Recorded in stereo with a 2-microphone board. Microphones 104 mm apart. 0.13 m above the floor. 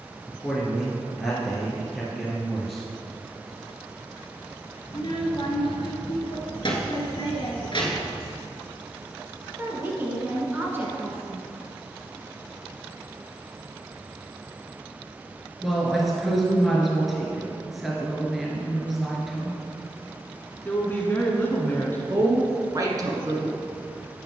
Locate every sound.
0.3 s a man speaking: centre (ahead or behind), 1.8 m
4.9 s a child speaking: 50° left (ahead or behind), 1.5 m
9.6 s a woman speaking: 20° right (ahead or behind), 1.6 m
15.6 s a woman speaking: centre (ahead or behind), 2 m
20.6 s a woman speaking: 20° left (ahead or behind), 1.3 m
22.1 s a woman speaking: 35° right (ahead or behind), 1.3 m